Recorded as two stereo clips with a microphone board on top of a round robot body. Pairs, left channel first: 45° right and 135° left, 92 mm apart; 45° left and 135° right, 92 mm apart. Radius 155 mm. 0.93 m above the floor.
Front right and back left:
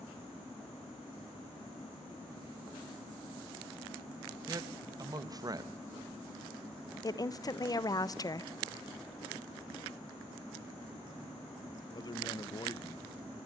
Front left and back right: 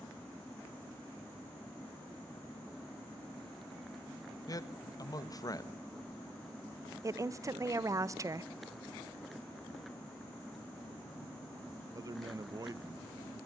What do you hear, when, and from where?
4.5 s a man speaking: 90° left, 1.7 m
7.0 s a woman speaking: 85° right, 1.1 m
11.9 s a man speaking: 85° right, 0.9 m